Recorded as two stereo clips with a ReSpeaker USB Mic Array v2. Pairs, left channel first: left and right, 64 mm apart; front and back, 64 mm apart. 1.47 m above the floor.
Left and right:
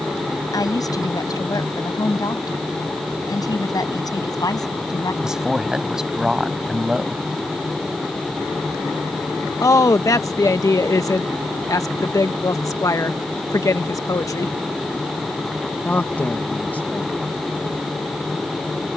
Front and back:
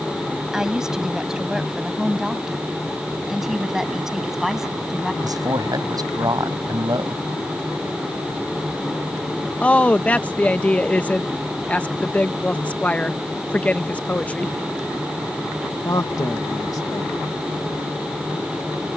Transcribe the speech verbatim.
I used to be up to work for the home doctor, and he would let me take advice if His forehead was broad and low. Oh, that's the idea, is it? Asked the big, bluff squire, forgetting his poetry. Doctor, he explained.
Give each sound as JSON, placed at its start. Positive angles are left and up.
{"t": 0.5, "sound": "a woman speaking", "azimuth_deg": 100}
{"t": 5.2, "sound": "a man speaking", "azimuth_deg": -170}
{"t": 9.6, "sound": "a woman speaking", "azimuth_deg": 65}
{"t": 15.8, "sound": "a man speaking", "azimuth_deg": 25}